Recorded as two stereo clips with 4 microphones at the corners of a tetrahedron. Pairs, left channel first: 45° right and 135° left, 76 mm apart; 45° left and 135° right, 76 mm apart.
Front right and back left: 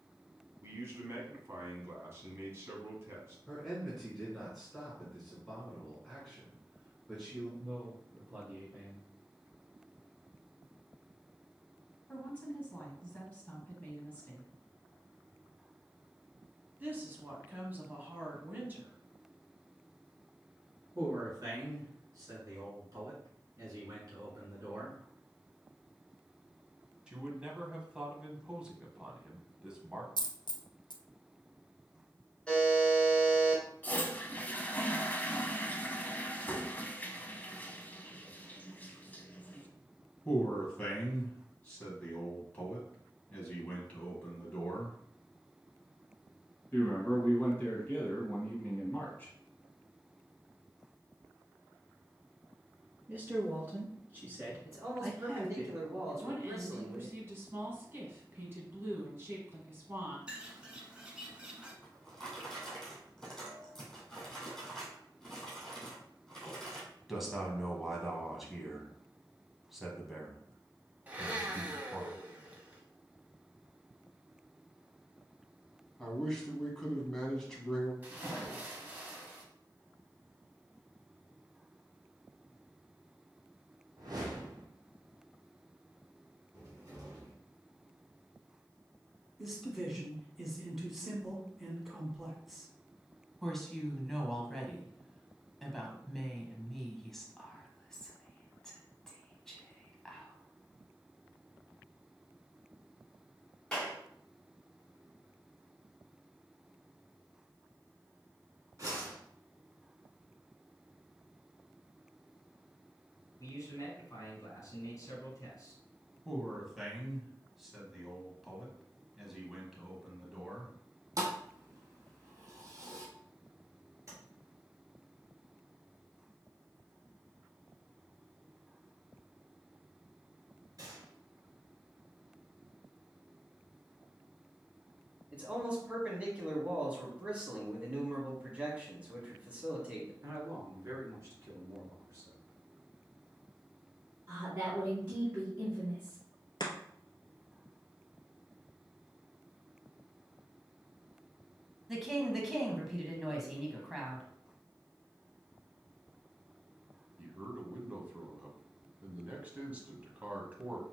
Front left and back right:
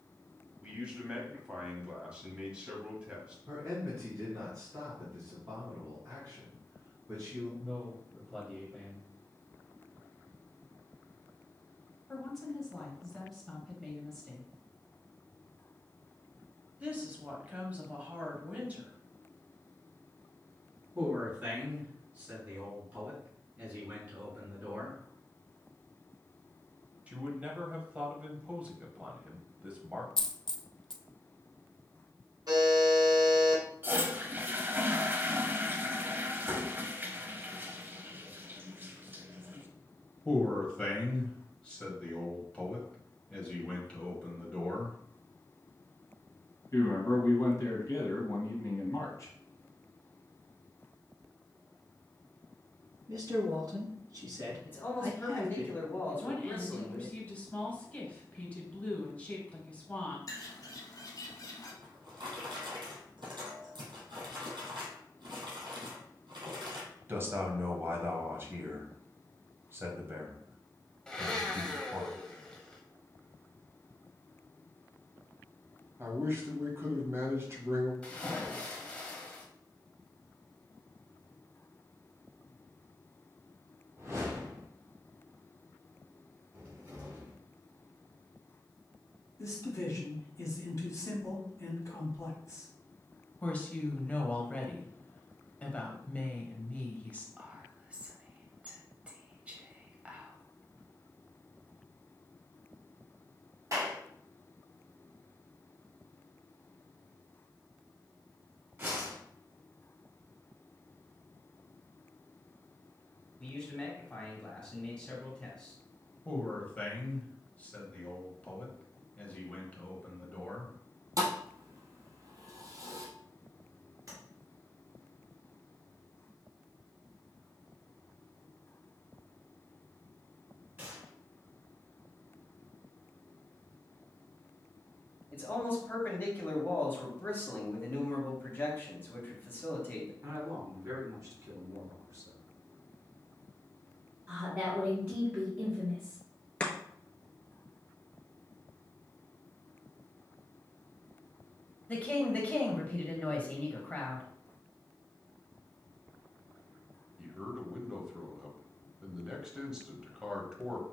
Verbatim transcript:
We used a magnifying glass and made several tests. Her enmity did not stop at this abominable action, but she... No, replied the ape-man. For once in his life, Zeb Stump had made a mistake. This is what comes of a hard winter. Poor thing, said the old poet, as he went to open the door. She would never have thought of imposing upon him this mark. Poor thing, said the old poet, as he went to open the door. You remember, we went there together one evening in March. Mister Walton, she said, it's almost perpendicular walls. One evening we received a small skiff painted blue and shaped like a swan. Dost thou know why thou art here? Said the Baron. I wish that we could have managed to bring him. This division is into simple and complex. Of course, you know already about May and me. You are listening to D J Out. We used a magnifying glass and made several tests. Poor thing, said the old poet, as he went to open the door. Its almost perpendicular walls were bristling with innumerable projections which would facilitate... And I long very much to kill Morlock, sir. Ah, that would indeed be infamous. The king, the king, repeated a noisy and eager crowd. He heard a window thrown up, and the next instant a car tore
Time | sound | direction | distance
0.6 | a man speaking | 160° left | 1.4 m
3.5 | a man speaking | 130° right | 2.5 m
7.6 | a man speaking | 135° left | 1.1 m
12.1 | a woman speaking | 40° right | 1.2 m
16.8 | a woman speaking | 175° left | 1.3 m
20.9 | a man speaking | 175° left | 2.5 m
27.1 | a man speaking | 170° right | 1.0 m
30.2 | a dropped coin | 35° right | 0.5 m
32.5 | a buzzer | 120° right | 1.8 m
33.8 | a toilet flushing | 90° right | 0.5 m
40.2 | a man speaking | 10° right | 1.1 m
46.7 | a man speaking | 15° left | 1.7 m
53.1 | a man speaking | 160° right | 2.5 m
54.6 | a man speaking | 100° left | 1.3 m
56.1 | a woman speaking | 105° left | 1.6 m
60.3 | a bird | 60° left | 1.1 m
61.8 | a drawer | 130° right | 2 m
67.1 | a man speaking | 140° right | 1.1 m
71.1 | a blender | 110° left | 0.9 m
76.0 | a man speaking | 120° right | 1.3 m
78.0 | a splash | 100° left | 1.4 m
84.0 | a whoosh | 170° left | 1.7 m
86.5 | a cupboard door | 175° left | 2.5 m
89.4 | a man speaking | 50° left | 1.7 m
93.4 | a woman speaking | 35° left | 0.9 m
97.4 | whispering | 110° right | 0.9 m
103.7 | a clap | 120° right | 1.8 m
108.8 | a whoosh | 170° left | 2.0 m
113.4 | a man speaking | 30° right | 2 m
116.2 | a man speaking | 60° left | 1.2 m
121.2 | a thud | 175° right | 1.6 m
124.1 | tapping | 175° right | 2.5 m
130.8 | a gunshot | 165° left | 2 m
135.3 | a man speaking | 80° left | 1.4 m
140.2 | a man speaking | 175° right | 2 m
144.3 | a woman speaking | straight behind | 2.0 m
146.6 | chopping | 30° right | 1.0 m
151.9 | a woman speaking | 60° left | 1.1 m
157.2 | a man speaking | 155° left | 1.0 m